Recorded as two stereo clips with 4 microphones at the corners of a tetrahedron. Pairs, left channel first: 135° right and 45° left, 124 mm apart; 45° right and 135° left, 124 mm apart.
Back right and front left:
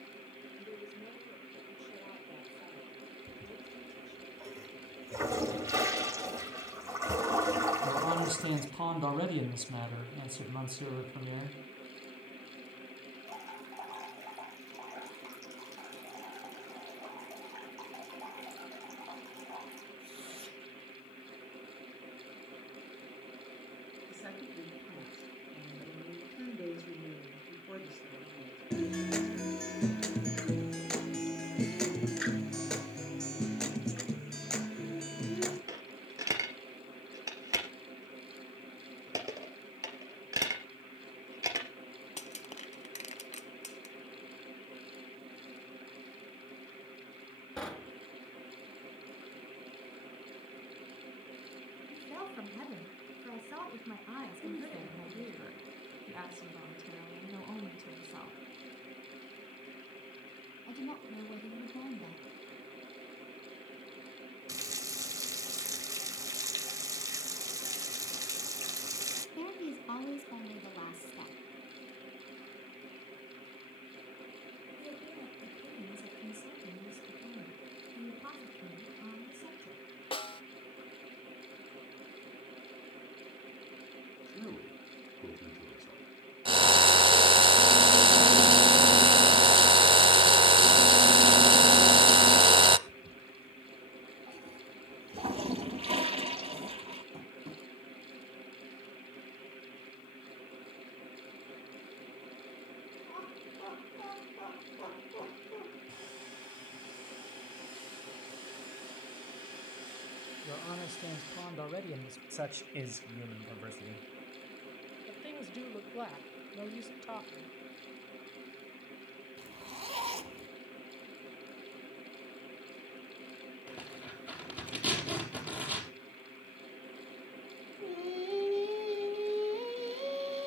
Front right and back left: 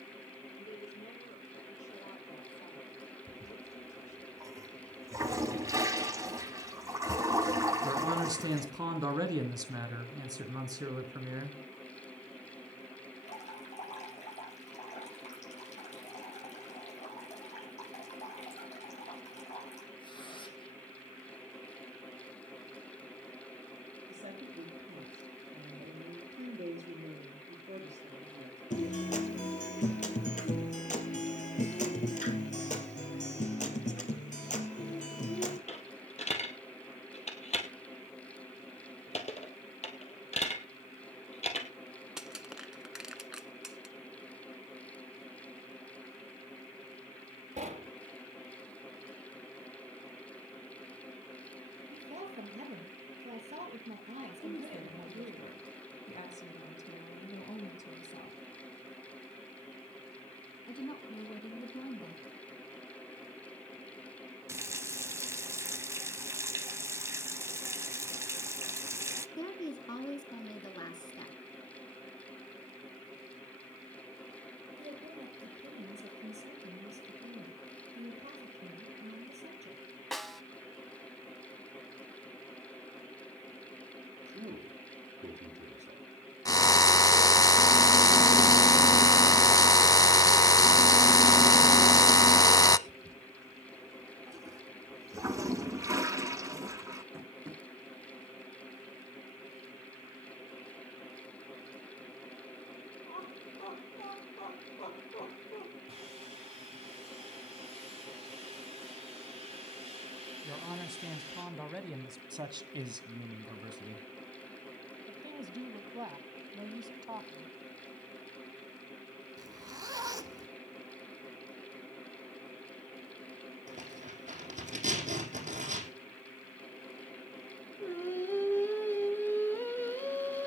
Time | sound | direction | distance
0.6 | a woman speaking | 45° right | 8 m
3.3 | a toilet flushing | 90° left | 1.9 m
7.8 | a man speaking | 80° left | 3 m
13.2 | dripping | 20° right | 7 m
20.0 | tearing paper | 5° left | 4 m
24.1 | a woman speaking | 130° left | 3.5 m
28.7 | a guitar | 50° right | 3.5 m
35.7 | a dropped coin | 20° right | 3 m
42.2 | crushing | 140° right | 1.1 m
47.6 | knocking | 140° left | 3 m
51.9 | a woman speaking | 115° left | 4.5 m
54.4 | a woman speaking | 35° right | 3 m
60.7 | a woman speaking | 85° right | 3 m
64.5 | a running tap | 85° left | 0.8 m
69.4 | a woman speaking | 100° right | 3 m
74.8 | a woman speaking | 115° left | 4 m
80.1 | a snare drum | 135° right | 0.7 m
84.3 | a man speaking | 135° left | 3.5 m
86.5 | a drill | 10° left | 0.6 m
92.9 | a toilet flushing | 75° left | 0.9 m
97.1 | tapping | 65° left | 3 m
103.1 | laughter | 75° right | 7 m
105.9 | sawing | 90° left | 5 m
110.4 | a man speaking | 140° right | 1.0 m
112.3 | a man speaking | 105° left | 1.4 m
115.1 | a woman speaking | 140° left | 1.3 m
119.4 | a zipper | 80° left | 1.0 m
123.7 | tearing paper | 125° left | 5 m
127.8 | singing | 25° left | 2.5 m